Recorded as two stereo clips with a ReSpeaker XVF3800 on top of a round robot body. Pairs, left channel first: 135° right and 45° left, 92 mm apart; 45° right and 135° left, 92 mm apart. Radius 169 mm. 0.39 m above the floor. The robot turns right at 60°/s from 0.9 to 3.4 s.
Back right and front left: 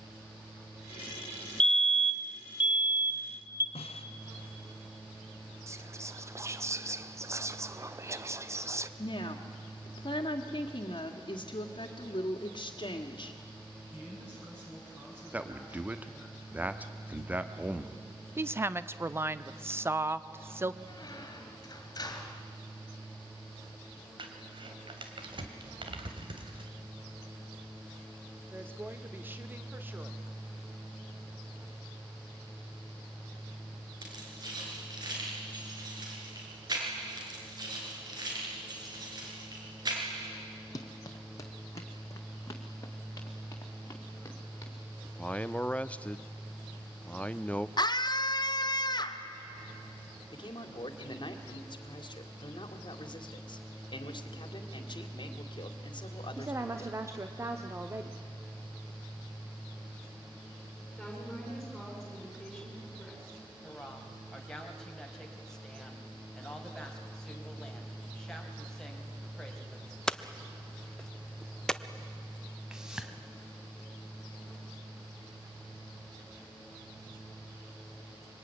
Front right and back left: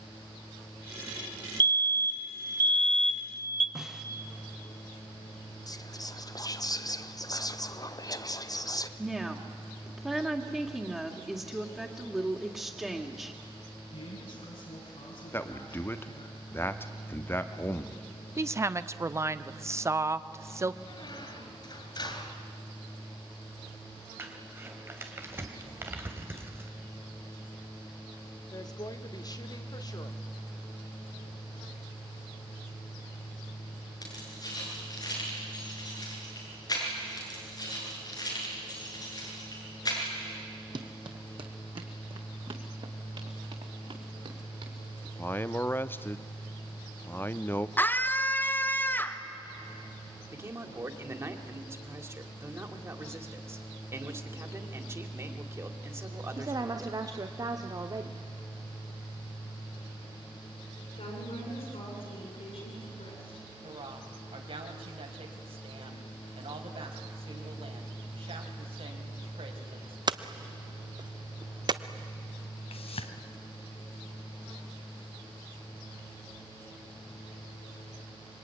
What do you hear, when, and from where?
1.6 s a fire alarm: 75° right, 1.8 m; by 3.6 s 35° left, 1.8 m
3.8 s a snare drum: 140° right, 1.2 m
5.7 s whispering: 10° right, 1.2 m
9.0 s a woman speaking: 140° right, 2 m
13.9 s a man speaking: 25° right, 5.5 m
15.3 s a man speaking: 10° right, 1.4 m
18.4 s a woman speaking: 95° left, 0.9 m
20.9 s a squeak: 85° right, 2.5 m
24.2 s crumpling: 70° left, 2.5 m
28.5 s a woman speaking: 20° right, 2 m
34.0 s keys jangling: straight ahead, 6.5 m
40.8 s running footsteps: 170° left, 1.2 m; by 44.7 s 165° left, 4 m
45.0 s a man speaking: 75° right, 0.8 m
47.8 s a scream: 110° right, 1.5 m
50.3 s a man speaking: 165° right, 2 m
56.4 s a woman speaking: 100° left, 1.4 m
61.0 s a woman speaking: 45° right, 7 m
63.6 s a woman speaking: 140° left, 4 m
70.1 s hammering: 145° left, 1.1 m
72.7 s a whoosh: 40° right, 1.2 m